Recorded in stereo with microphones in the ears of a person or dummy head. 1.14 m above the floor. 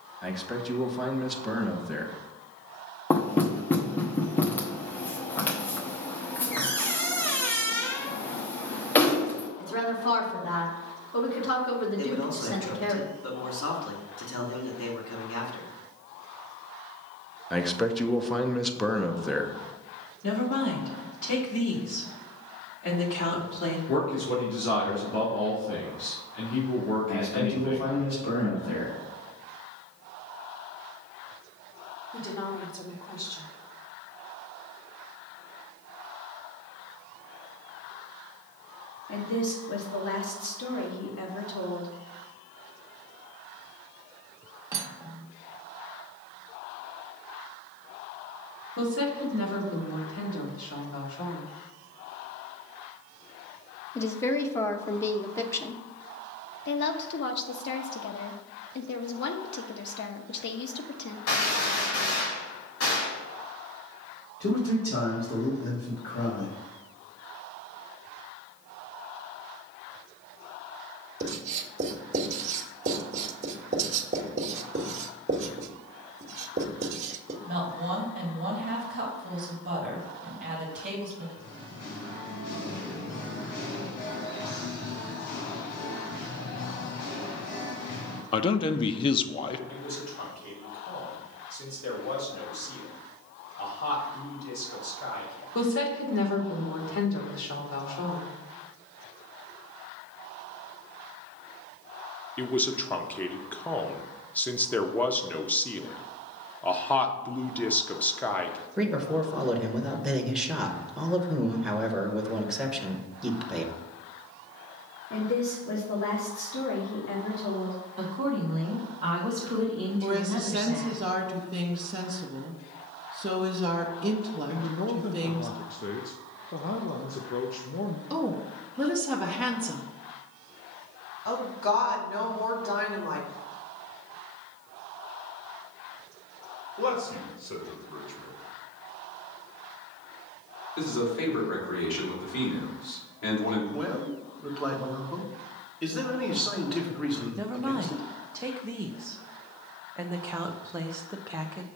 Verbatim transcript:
I expect you will find Miss Byrne out there. It's rather far for that, but we could talk over the Duke to send the carrier. But more softly, to tell him that they were coming after. I expect you will find Miss Byrne out there. Never mind. Take these. And the Count played. Work is what he desires above all things, and he will work as anything. You will find Miss Byrne out there. He did not answer my question. And this was the last story he ever told. Cosette had never been more tender with Jean Valjean. It is very far from being a fiction. They loved to watch the stars together, and there was one particular star which they used to pretend. Two or three times the little infant cried. Melt one and one half cupfuls of butter and add a tablespoon. I don't envy his wife. It was a truncated cone, since there was no seal. A hot blue disc of sky. Cosette had never been more tender with Jean Valjean. It was a truncated cone, since there was no ceiling. A hot blue disc of sky. Three or four followed him without bidding a shot, all of whom, however, with one exception, heaped pale. And this was the last story he ever told. Accordingly, I was put into another sack. For as the senses are to things sensible, so is our intellect to things. States, the Highlands approach more. Oh, let us have a hansom. Oh God, no more dynamite. Bless you, said the rich man. This is a favorite recreation with the females, and one in... Well, replied my uncle, is there any scientific reason? Never mind. It? Take these. And the Count placed the packet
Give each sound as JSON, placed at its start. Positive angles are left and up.
{"t": 0.2, "sound": "a man speaking", "side_deg": 0, "distance_m": 1.0}
{"t": 3.1, "sound": "knocking", "side_deg": 15, "distance_m": 0.8}
{"t": 9.6, "sound": "a woman speaking", "side_deg": 65, "distance_m": 1.9}
{"t": 12.0, "sound": "a man speaking", "side_deg": 75, "distance_m": 2.0}
{"t": 17.5, "sound": "a man speaking", "side_deg": 0, "distance_m": 0.5}
{"t": 20.2, "sound": "a woman speaking", "side_deg": 65, "distance_m": 3.5}
{"t": 23.9, "sound": "a man speaking", "side_deg": 75, "distance_m": 3.0}
{"t": 27.1, "sound": "a man speaking", "side_deg": 60, "distance_m": 2.5}
{"t": 32.1, "sound": "a woman speaking", "side_deg": 20, "distance_m": 1.6}
{"t": 39.1, "sound": "a woman speaking", "side_deg": 75, "distance_m": 2.0}
{"t": 44.7, "sound": "cutlery clinking", "side_deg": -20, "distance_m": 0.9}
{"t": 48.8, "sound": "a woman speaking", "side_deg": 70, "distance_m": 3.0}
{"t": 54.0, "sound": "a woman speaking", "side_deg": 15, "distance_m": 0.7}
{"t": 56.6, "sound": "a woman speaking", "side_deg": 65, "distance_m": 0.9}
{"t": 61.3, "sound": "a gunshot", "side_deg": 85, "distance_m": 3.0}
{"t": 64.4, "sound": "a man speaking", "side_deg": 55, "distance_m": 1.8}
{"t": 71.2, "sound": "writing", "side_deg": -45, "distance_m": 1.1}
{"t": 77.5, "sound": "a woman speaking", "side_deg": -35, "distance_m": 2.0}
{"t": 81.4, "sound": "singing", "side_deg": 70, "distance_m": 2.5}
{"t": 88.3, "sound": "a man speaking", "side_deg": 30, "distance_m": 0.5}
{"t": 89.7, "sound": "a man speaking", "side_deg": 55, "distance_m": 3.5}
{"t": 95.5, "sound": "a woman speaking", "side_deg": 85, "distance_m": 1.9}
{"t": 102.4, "sound": "a man speaking", "side_deg": 10, "distance_m": 0.6}
{"t": 108.8, "sound": "a man speaking", "side_deg": -5, "distance_m": 0.9}
{"t": 115.1, "sound": "a woman speaking", "side_deg": 70, "distance_m": 1.7}
{"t": 118.0, "sound": "a woman speaking", "side_deg": -30, "distance_m": 1.1}
{"t": 120.0, "sound": "a woman speaking", "side_deg": -25, "distance_m": 0.7}
{"t": 124.5, "sound": "a man speaking", "side_deg": 40, "distance_m": 0.6}
{"t": 128.1, "sound": "a woman speaking", "side_deg": -10, "distance_m": 0.7}
{"t": 131.2, "sound": "a woman speaking", "side_deg": 75, "distance_m": 2.5}
{"t": 136.8, "sound": "a man speaking", "side_deg": 75, "distance_m": 2.0}
{"t": 140.8, "sound": "a man speaking", "side_deg": 80, "distance_m": 2.5}
{"t": 143.7, "sound": "a man speaking", "side_deg": 0, "distance_m": 1.4}
{"t": 147.4, "sound": "a woman speaking", "side_deg": -10, "distance_m": 0.6}